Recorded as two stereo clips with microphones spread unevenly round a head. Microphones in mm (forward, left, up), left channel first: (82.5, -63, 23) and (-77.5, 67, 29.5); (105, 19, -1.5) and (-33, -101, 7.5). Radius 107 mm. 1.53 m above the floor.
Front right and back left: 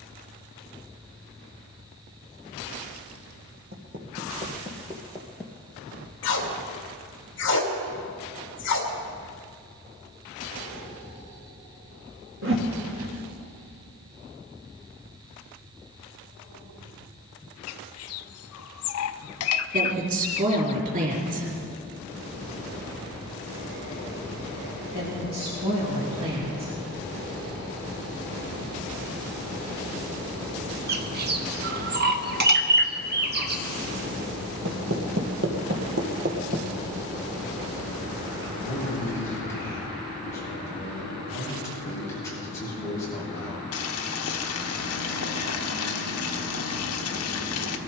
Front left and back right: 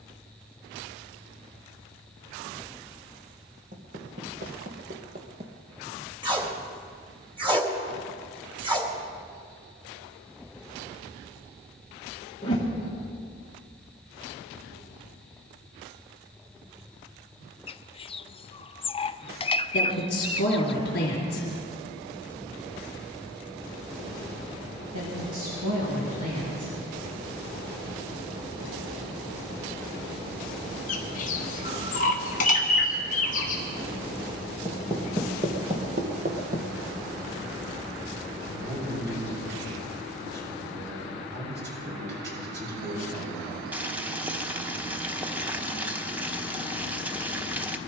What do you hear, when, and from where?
3.7 s footsteps: straight behind, 2.5 m; by 5.5 s 125° right, 1.9 m
6.2 s tape being pulled: 75° right, 2.5 m
12.4 s a whoosh: 110° left, 2 m
17.7 s a bird: 20° right, 0.5 m
19.7 s a woman speaking: 85° left, 3.5 m
24.9 s a woman speaking: 155° right, 3 m
30.9 s a bird: 95° left, 1.0 m
34.6 s footsteps: 145° left, 2.5 m; by 36.7 s 175° right, 2.5 m
38.4 s a man speaking: 115° right, 7.5 m
43.7 s boiling: 60° right, 1.2 m